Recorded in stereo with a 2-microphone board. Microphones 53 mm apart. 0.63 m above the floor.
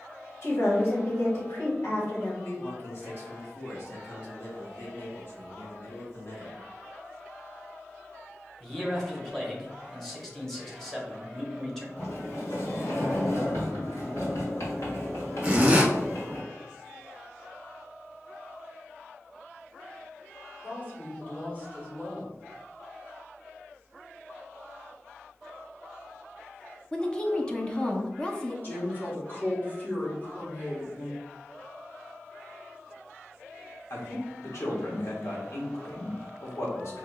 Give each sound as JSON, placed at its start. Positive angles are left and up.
{"t": 0.4, "sound": "a woman speaking", "side_deg": 55, "distance_m": 1.8}
{"t": 2.4, "sound": "a man speaking", "side_deg": 50, "distance_m": 1.5}
{"t": 8.6, "sound": "a man speaking", "side_deg": 5, "distance_m": 1.2}
{"t": 12.0, "sound": "a sliding door", "side_deg": 65, "distance_m": 1.7}
{"t": 15.4, "sound": "a zipper", "side_deg": -25, "distance_m": 1.0}
{"t": 20.6, "sound": "a woman speaking", "side_deg": 30, "distance_m": 1.9}
{"t": 26.9, "sound": "a woman speaking", "side_deg": 15, "distance_m": 0.5}
{"t": 28.6, "sound": "a woman speaking", "side_deg": 35, "distance_m": 1.6}
{"t": 33.9, "sound": "a man speaking", "side_deg": 60, "distance_m": 1.4}